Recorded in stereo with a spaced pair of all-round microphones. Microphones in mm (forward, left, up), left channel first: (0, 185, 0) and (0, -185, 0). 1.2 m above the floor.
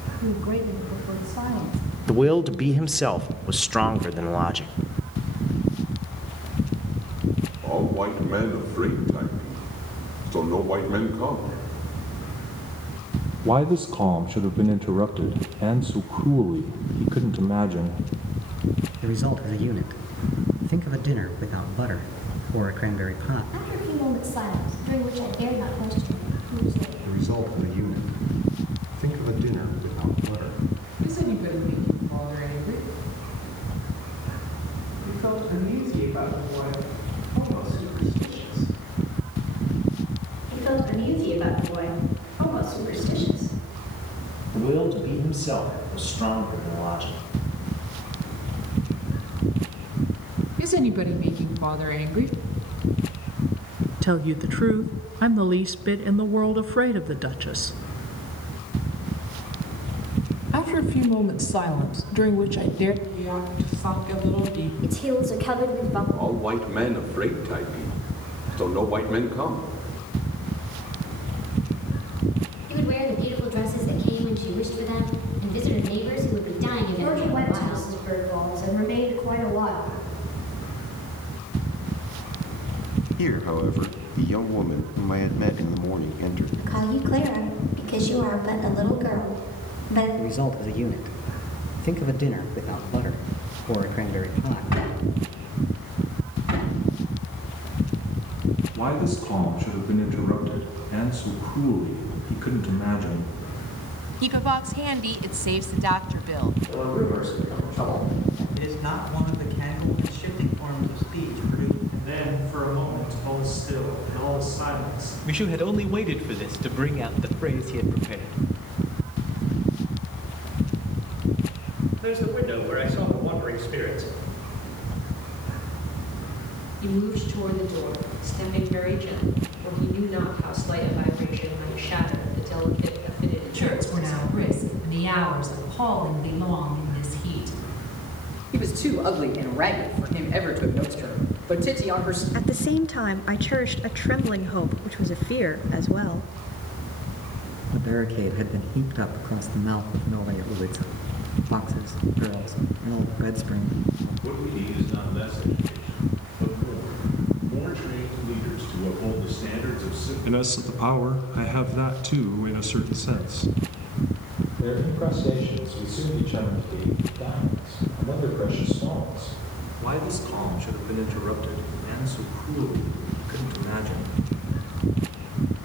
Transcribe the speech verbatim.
Great in the book of science. The will to be himself was stronger than logic. All white men are afraid of lightning, so no white men come. Why this calm should have been interrupted, and so cruelly, he couldn't imagine. The result is a unit. Think of a dinner without butter, or a cranberry pop. After a few moments' silence, during which I dared not question him, the result of a unit. Think of a dinner without butter. You said you couldn't make your father angry. You felt uneasy about the boy, almost superstitious. You felt uneasy about the boy, almost superstitious. The will to be himself was stronger than logic. Is anybody making father angry? Tell you the truth, I'm the least bit in the world afraid of the Duchess. After a few moments' silence, during which I dared the yacht to sunk a little deep. Its heels are covered with buckles. All white men are afraid typing, so no white men come. He would wear the beautiful dresses that came when she wished for them, and visit her neighbors who would be dying of it. Virgil went to Missus Birdwall's and remained quite a while. Here, however, the young woman whom I had met in the morning entered. I call you Clara, because you are but a little girl. But the result is a unit. Think of a dinner without butter, or a cranberry pie. Why this calm should have been interrupted, and so cruelly, he couldn't imagine. Keep a box handy, it saves the doctor bill. Or reverse trouble. It is not one of the casual and shifting forms of speech produced. And then, for a moment, all was still, and all was silence. Michaud had only waited for this to bring out the phrase he had prepared. There's the window where I saw the wandering spirits. He moved toward the door, stepping very gently, for he knew not how slight a vibration might shatter the delicate affinity. The churches were now brisk, and the hours appallingly long in this heat. He was too ugly and ragged for him ever to have noticed her, but Titty on her... At the same time, I cherished a trembling hope, which was a fear as well. A barricade had been heaped up across the mouth of Novaya Ulica. Boxes, girls, an old bed spring. What we need is not less education, but more. More trained leaders to uphold the standards of civility. And as to the power, I have that too, in a certain sense. Their incrustations we soon determined to be diamonds and other precious stones. Why this calm should have been interrupted, and so cruelly, you couldn't imagine.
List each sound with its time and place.
0.2 s a woman speaking: 85° right, 1.3 m
2.1 s a man speaking: centre (ahead or behind), 0.6 m
7.6 s a man speaking: 10° right (ahead or behind), 2.5 m
13.4 s a man speaking: 15° right (ahead or behind), 0.5 m
19.0 s a man speaking: 35° right (ahead or behind), 1.0 m
23.5 s a woman speaking: 80° right, 3 m
27.1 s a man speaking: 75° right (ahead or behind), 1.5 m
31.0 s a woman speaking: 80° right, 7 m
35.0 s a woman speaking: 80° right, 7 m
40.5 s a woman speaking: 80° left, 5 m
44.5 s a man speaking: 20° left (ahead or behind), 7 m
50.6 s a woman speaking: 50° right (ahead or behind), 1.2 m
54.0 s a woman speaking: 35° right (ahead or behind), 0.5 m
60.5 s a woman speaking: 85° left, 1.3 m
63.0 s a woman speaking: 70° left (ahead or behind), 4 m
64.8 s a woman speaking: centre (ahead or behind), 3 m
66.1 s a man speaking: 5° right (ahead or behind), 3 m
72.7 s a woman speaking: 45° left (ahead or behind), 5.5 m
77.0 s a woman speaking: 60° left (ahead or behind), 9 m
83.2 s a man speaking: 65° left (ahead or behind), 1.0 m
86.6 s a woman speaking: 75° left (ahead or behind), 3.5 m
90.2 s a man speaking: 20° left (ahead or behind), 1.3 m
94.7 s a drawer: 65° right (ahead or behind), 7.5 m
98.8 s a man speaking: 40° left (ahead or behind), 2 m
104.2 s a woman speaking: 85° right, 0.5 m
106.7 s a man speaking: 10° left (ahead or behind), 7.5 m
108.5 s a man speaking: 85° left, 4 m
111.9 s a man speaking: 45° right (ahead or behind), 9 m
115.2 s a man speaking: 5° right (ahead or behind), 1.5 m
122.0 s a man speaking: 35° right (ahead or behind), 5 m
126.8 s a woman speaking: 65° left (ahead or behind), 8.5 m
133.5 s a woman speaking: 80° left, 6.5 m
138.5 s a man speaking: 5° right (ahead or behind), 3.5 m
142.3 s a woman speaking: 30° left (ahead or behind), 0.6 m
147.7 s a man speaking: 40° right (ahead or behind), 1.0 m
154.2 s a man speaking: 30° left (ahead or behind), 5.5 m
160.2 s a man speaking: 55° right (ahead or behind), 0.9 m
164.6 s a man speaking: 15° left (ahead or behind), 3.5 m
169.8 s a man speaking: 40° right (ahead or behind), 3 m